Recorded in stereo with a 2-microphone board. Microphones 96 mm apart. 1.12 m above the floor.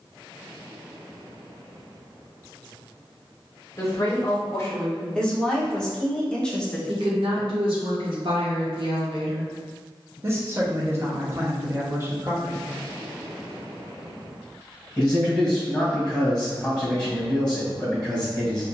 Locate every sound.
3.8 s a woman speaking: 30° left (ahead or behind), 0.8 m
5.2 s a woman speaking: 10° left (ahead or behind), 0.8 m
6.9 s a woman speaking: 65° right (ahead or behind), 1.0 m
10.2 s a man speaking: 25° right (ahead or behind), 0.7 m
15.0 s a man speaking: 15° left (ahead or behind), 1.6 m